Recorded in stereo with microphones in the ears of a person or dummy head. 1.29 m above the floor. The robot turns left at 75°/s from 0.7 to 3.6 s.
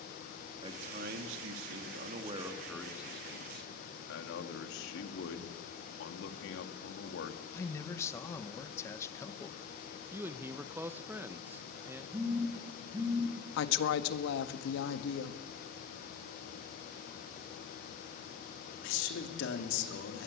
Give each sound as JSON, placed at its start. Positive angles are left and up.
{"t": 0.6, "sound": "a man speaking", "azimuth_deg": -30, "distance_m": 2.5}
{"t": 7.5, "sound": "a man speaking", "side_deg": 15, "distance_m": 1.4}
{"t": 10.1, "sound": "a man speaking", "side_deg": -10, "distance_m": 0.9}
{"t": 12.1, "sound": "a phone buzzing", "side_deg": -10, "distance_m": 5.0}
{"t": 13.6, "sound": "a woman speaking", "side_deg": 80, "distance_m": 1.5}
{"t": 18.8, "sound": "a man speaking", "side_deg": 75, "distance_m": 3.5}